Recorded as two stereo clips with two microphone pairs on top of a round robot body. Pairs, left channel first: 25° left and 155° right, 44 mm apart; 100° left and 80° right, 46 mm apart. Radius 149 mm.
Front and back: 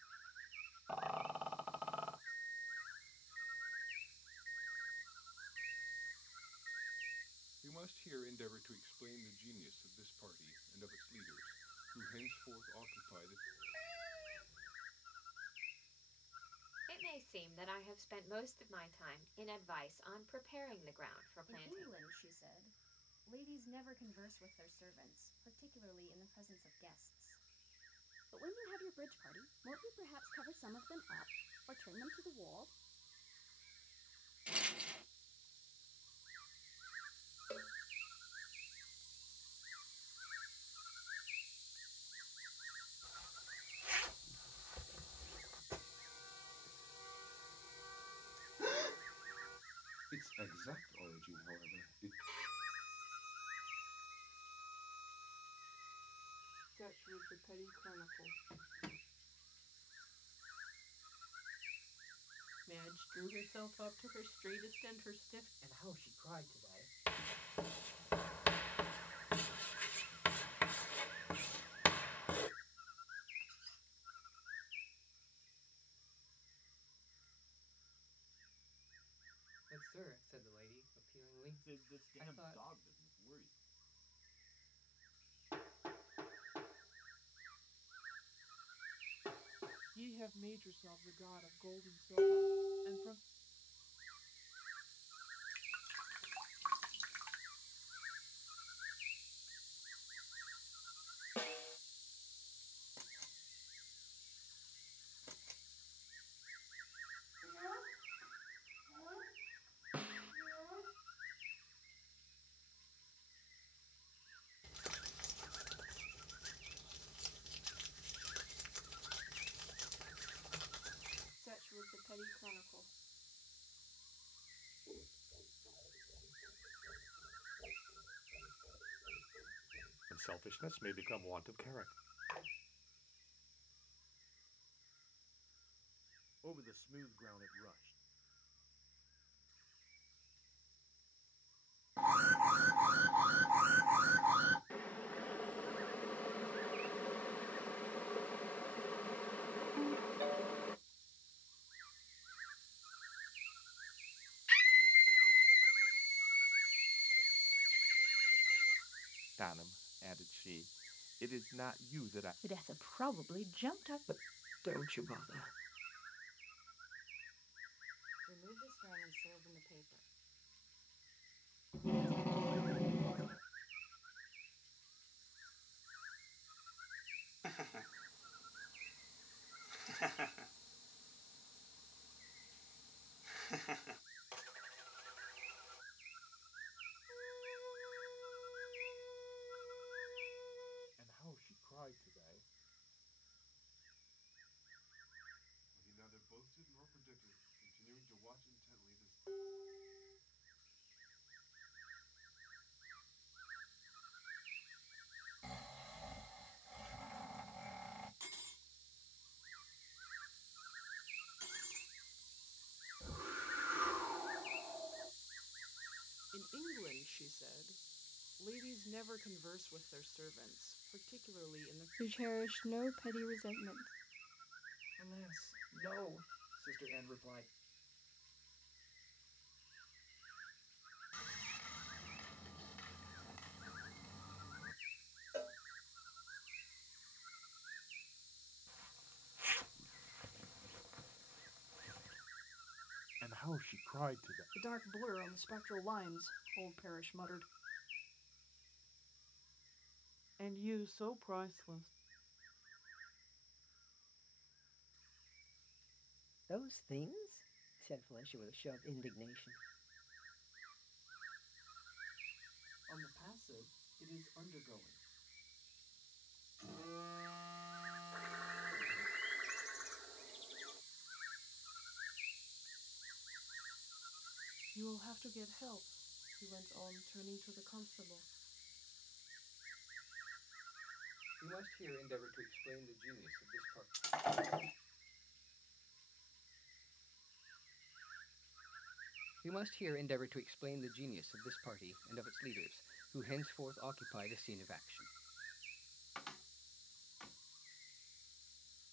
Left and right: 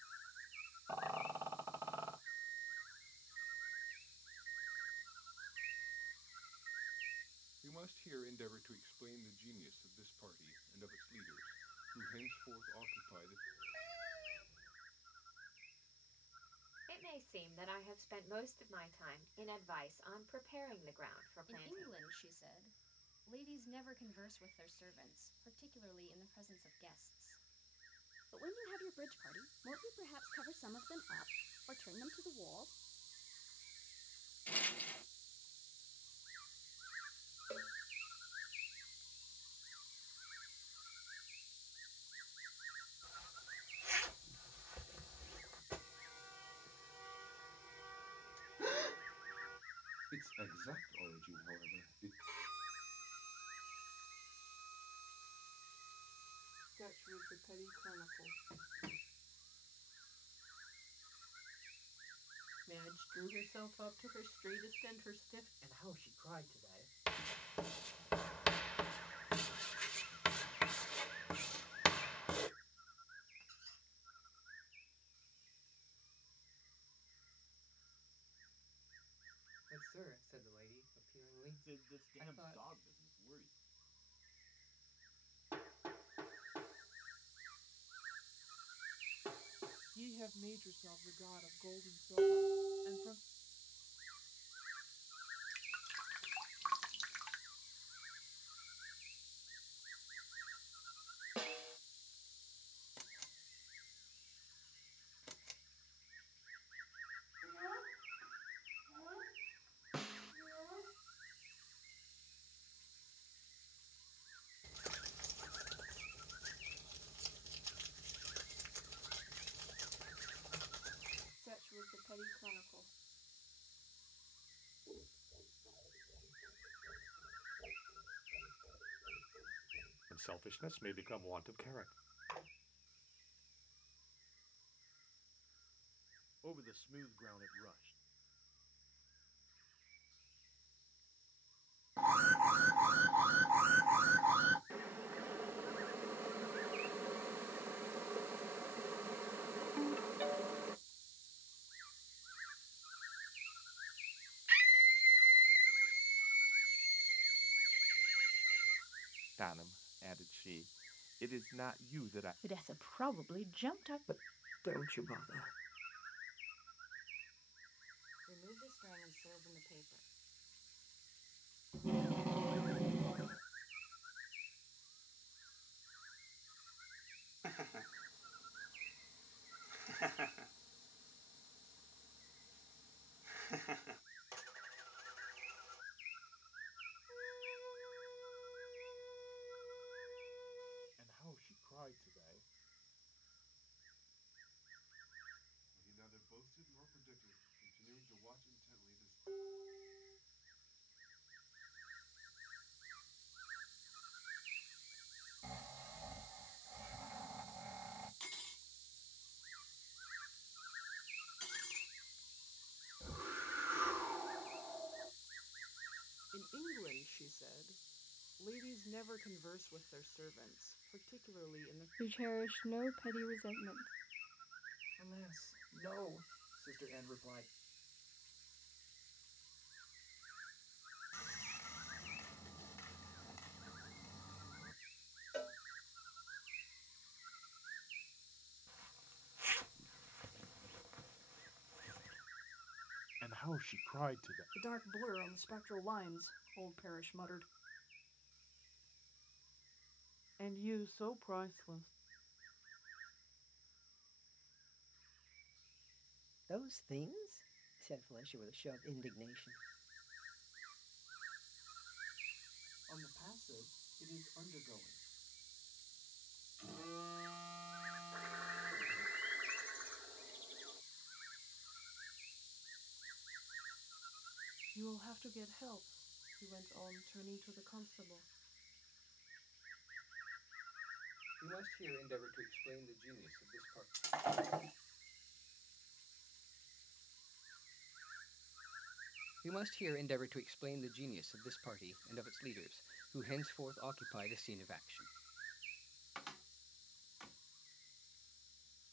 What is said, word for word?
We must here endeavor to explain the genius of this party and of its leaders, who henceforth occupy the... It may seem that I have spent most of my time in advice on preparing the ground for planting. In England, she said, ladies never converse with their servants, particularly in the presence of guests. But when you have your bridge party, won't you perhaps cover some of them up, or turn them to the wall? Its exact origin, however, is... Such was the petty chronicle. Madge drew herself up to her straightest and her stiff... And how she cried today. But sir, said the lady, appealingly, this, this damn thought... dog business worries me. Ye have made yourselves a god of gold and silver, and from... Such was the petty chronicle. And selfishness may become want of character. Over the smooth ground it rushed. Donham, added she, it is not you that I... Odessa probably jumped up... But don't you bother. Remove the string and serve in the paper. And how she cried today. But he neither boasted nor predicted, continuing to watch intently this... In England, she said, ladies never converse with their servants, particularly in the... Who cherish no petty resentment. Alas, no, Sister Anne replied. And how she cried to them. The dark blur on the spectral lines, old Parrish muttered. And you so priceless. Those things? Said Felicia with a show of indignation. On the passive, it is undergoing. You will have to get help, he went on, turning to the constable. We must here endeavor to explain the genius of this part. We must here endeavor to explain the genius of this party and of its leaders, who henceforth occupy the scene of action.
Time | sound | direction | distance
0.9 | a rattle | 90° right | 2 m
2.2 | an alarm clock | 65° right | 2 m
7.6 | a man speaking | 95° right | 1.1 m
13.5 | a cat meowing | 90° right | 3 m
16.9 | a woman speaking | 60° right | 2.5 m
21.5 | a woman speaking | 175° right | 1.2 m
28.3 | a woman speaking | straight behind | 0.7 m
34.5 | a rattle | 145° left | 0.7 m
37.5 | a cowbell | 40° right | 1.2 m
43.0 | a zipper | 100° right | 2.5 m
45.7 | an alarm | 130° right | 1.9 m
48.6 | a gasp | 140° right | 0.6 m
50.1 | a man speaking | 60° right | 1.6 m
52.2 | a violin | 75° right | 2.5 m
56.7 | a woman speaking | 35° right | 1.5 m
58.5 | a drawer | 50° right | 1.7 m
62.7 | a woman speaking | 95° right | 1.8 m
65.6 | a man speaking | 125° right | 2.5 m
67.1 | writing | 30° left | 1.0 m
73.4 | a squeak | 115° right | 0.8 m
79.7 | a man speaking | 90° right | 1.9 m
81.6 | a man speaking | 15° right | 1.8 m
85.5 | hammering | 115° right | 2 m
90.0 | a woman speaking | 90° right | 1.3 m
92.2 | dishes clattering | 10° left | 0.9 m
95.5 | dripping | 145° right | 1.2 m
101.4 | a snare drum | 20° right | 1.3 m
103.0 | a camera shutter | 165° right | 1.2 m
107.4 | a child speaking | 110° right | 1.7 m
109.9 | a snare drum | 135° right | 0.6 m
114.6 | crumpling | 80° right | 2.5 m
121.4 | a woman speaking | 70° right | 2 m
124.9 | scissors | 85° right | 2.5 m
130.1 | a man speaking | 45° left | 0.8 m
132.3 | a splash | 90° right | 3 m
136.4 | a man speaking | 130° right | 0.7 m
142.0 | an alarm | 115° right | 1.2 m
144.7 | boiling | 30° right | 0.5 m
149.8 | a ringtone | 135° right | 0.5 m
154.5 | a scream | 35° right | 1.6 m
159.4 | a man speaking | 105° right | 0.5 m
162.4 | a woman speaking | 110° right | 0.9 m
164.1 | a man speaking | 125° left | 0.7 m
168.3 | a woman speaking | 145° right | 1.5 m
171.7 | tape being pulled | 20° right | 1.7 m
177.4 | laughter | 70° right | 1.6 m
184.3 | a dropped coin | 90° right | 2.5 m
187.1 | a flute | 40° left | 1.2 m
191.0 | a man speaking | straight ahead | 1.1 m
195.7 | a man speaking | 90° right | 3 m
199.3 | dishes clattering | 50° right | 1.4 m
205.4 | snoring | 70° right | 2.5 m
208.2 | cutlery clinking | 175° right | 1.1 m
213.0 | a whoosh | 115° right | 2.0 m
216.3 | a woman speaking | 125° left | 0.6 m
222.0 | a woman speaking | 65° left | 0.5 m
225.0 | a man speaking | 85° right | 2.5 m
231.1 | sawing | 70° left | 1.0 m
235.3 | a cowbell | 175° left | 0.6 m
238.7 | a zipper | 110° right | 1.0 m
243.2 | a man speaking | straight behind | 0.6 m
244.6 | a woman speaking | 60° left | 1.1 m
250.4 | a woman speaking | 145° left | 0.8 m
256.5 | a man speaking | 20° right | 0.7 m
262.9 | a man speaking | 85° right | 3 m
266.6 | a phone buzzing | 145° right | 1.8 m
268.1 | a bird | 75° right | 1.2 m
274.8 | a woman speaking | 115° right | 1.4 m
281.4 | a man speaking | 100° right | 2.5 m
283.9 | breaking glass | 55° right | 2 m
289.4 | a man speaking | 120° right | 0.5 m
296.1 | a cupboard door | 15° right | 1.0 m